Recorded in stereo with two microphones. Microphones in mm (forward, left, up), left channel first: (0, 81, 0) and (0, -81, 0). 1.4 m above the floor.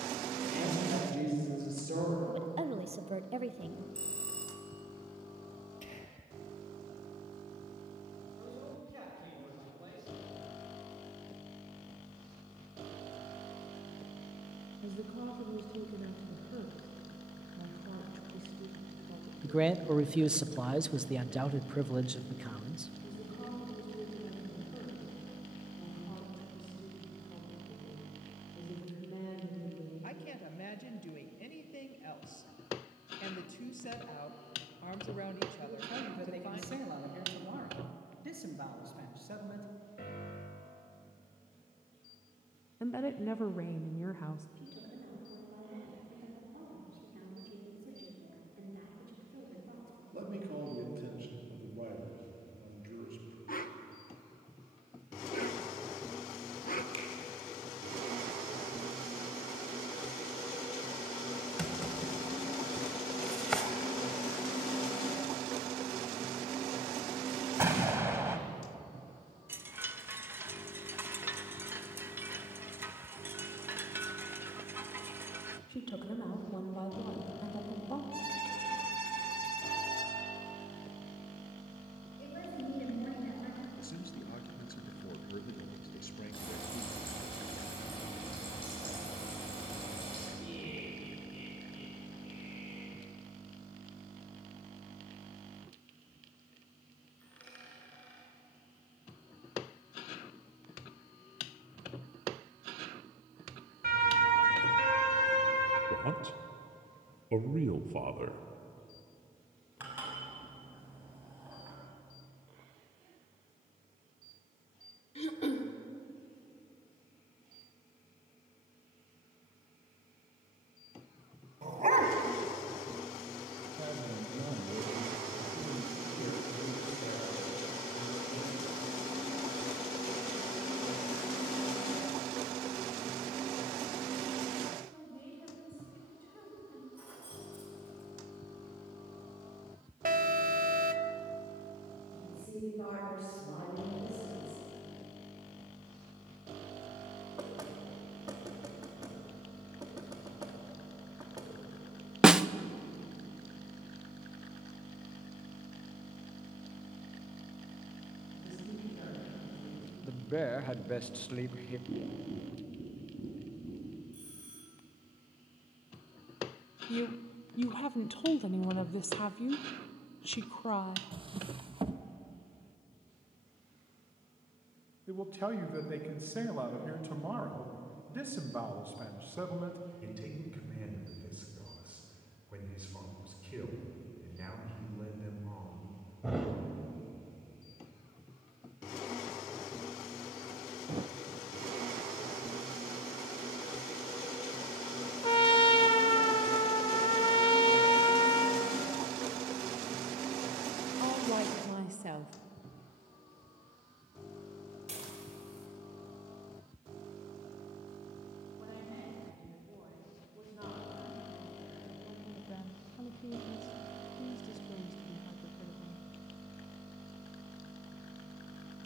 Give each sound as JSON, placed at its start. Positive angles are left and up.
{"t": 0.4, "sound": "a woman speaking", "side_deg": -75, "distance_m": 5.0}
{"t": 2.3, "sound": "a woman speaking", "side_deg": -45, "distance_m": 0.8}
{"t": 4.0, "sound": "a bell", "side_deg": 5, "distance_m": 3.0}
{"t": 5.8, "sound": "whispering", "side_deg": 55, "distance_m": 2.5}
{"t": 8.4, "sound": "a man speaking", "side_deg": -25, "distance_m": 7.0}
{"t": 14.8, "sound": "a woman speaking", "side_deg": -80, "distance_m": 1.4}
{"t": 19.4, "sound": "a man speaking", "side_deg": -5, "distance_m": 0.7}
{"t": 23.0, "sound": "a woman speaking", "side_deg": 30, "distance_m": 5.0}
{"t": 30.0, "sound": "a woman speaking", "side_deg": 60, "distance_m": 1.5}
{"t": 35.6, "sound": "a man speaking", "side_deg": -85, "distance_m": 2.5}
{"t": 40.0, "sound": "a piano", "side_deg": 85, "distance_m": 2.5}
{"t": 42.8, "sound": "a woman speaking", "side_deg": 15, "distance_m": 0.6}
{"t": 44.6, "sound": "a woman speaking", "side_deg": -85, "distance_m": 4.0}
{"t": 50.1, "sound": "a man speaking", "side_deg": -80, "distance_m": 3.5}
{"t": 53.5, "sound": "a whoosh", "side_deg": 70, "distance_m": 1.2}
{"t": 56.9, "sound": "a finger snap", "side_deg": -40, "distance_m": 3.0}
{"t": 61.6, "sound": "a drawer", "side_deg": 5, "distance_m": 2.0}
{"t": 67.6, "sound": "an explosion", "side_deg": -15, "distance_m": 1.9}
{"t": 69.5, "sound": "a chime", "side_deg": -15, "distance_m": 0.7}
{"t": 75.7, "sound": "a woman speaking", "side_deg": 30, "distance_m": 2.5}
{"t": 78.1, "sound": "a violin", "side_deg": -40, "distance_m": 4.5}
{"t": 82.2, "sound": "a woman speaking", "side_deg": 85, "distance_m": 7.5}
{"t": 83.8, "sound": "a man speaking", "side_deg": 75, "distance_m": 1.3}
{"t": 86.3, "sound": "frying", "side_deg": 35, "distance_m": 8.0}
{"t": 90.4, "sound": "laughter", "side_deg": 45, "distance_m": 4.5}
{"t": 97.2, "sound": "a dropped coin", "side_deg": 10, "distance_m": 5.0}
{"t": 103.8, "sound": "a siren", "side_deg": -80, "distance_m": 3.5}
{"t": 105.9, "sound": "a man speaking", "side_deg": -60, "distance_m": 0.8}
{"t": 109.8, "sound": "dishes clattering", "side_deg": -15, "distance_m": 6.0}
{"t": 115.2, "sound": "throat clearing", "side_deg": 45, "distance_m": 1.3}
{"t": 121.6, "sound": "a dog barking", "side_deg": -55, "distance_m": 2.5}
{"t": 123.8, "sound": "a man speaking", "side_deg": -30, "distance_m": 1.5}
{"t": 126.1, "sound": "a man speaking", "side_deg": 60, "distance_m": 6.5}
{"t": 134.8, "sound": "a woman speaking", "side_deg": 10, "distance_m": 7.0}
{"t": 136.9, "sound": "keys jangling", "side_deg": 10, "distance_m": 9.0}
{"t": 140.1, "sound": "an alarm", "side_deg": -65, "distance_m": 0.8}
{"t": 142.1, "sound": "a woman speaking", "side_deg": 45, "distance_m": 6.0}
{"t": 147.4, "sound": "knocking", "side_deg": -25, "distance_m": 2.5}
{"t": 152.2, "sound": "a snare drum", "side_deg": -5, "distance_m": 0.5}
{"t": 158.3, "sound": "a woman speaking", "side_deg": 55, "distance_m": 9.5}
{"t": 160.0, "sound": "a man speaking", "side_deg": 10, "distance_m": 0.8}
{"t": 161.9, "sound": "tapping", "side_deg": 15, "distance_m": 6.5}
{"t": 164.1, "sound": "a bell", "side_deg": -60, "distance_m": 10.0}
{"t": 166.9, "sound": "a woman speaking", "side_deg": 40, "distance_m": 0.5}
{"t": 171.1, "sound": "a drawer", "side_deg": -35, "distance_m": 0.8}
{"t": 175.1, "sound": "a man speaking", "side_deg": -15, "distance_m": 2.0}
{"t": 180.0, "sound": "a man speaking", "side_deg": -10, "distance_m": 5.0}
{"t": 186.2, "sound": "a thud", "side_deg": 0, "distance_m": 3.0}
{"t": 190.9, "sound": "a thud", "side_deg": -35, "distance_m": 0.8}
{"t": 195.2, "sound": "a trumpet", "side_deg": 35, "distance_m": 0.9}
{"t": 201.0, "sound": "a woman speaking", "side_deg": -55, "distance_m": 1.0}
{"t": 204.9, "sound": "dishes clattering", "side_deg": -45, "distance_m": 4.5}
{"t": 208.6, "sound": "a woman speaking", "side_deg": -25, "distance_m": 4.0}
{"t": 212.3, "sound": "a woman speaking", "side_deg": 25, "distance_m": 0.9}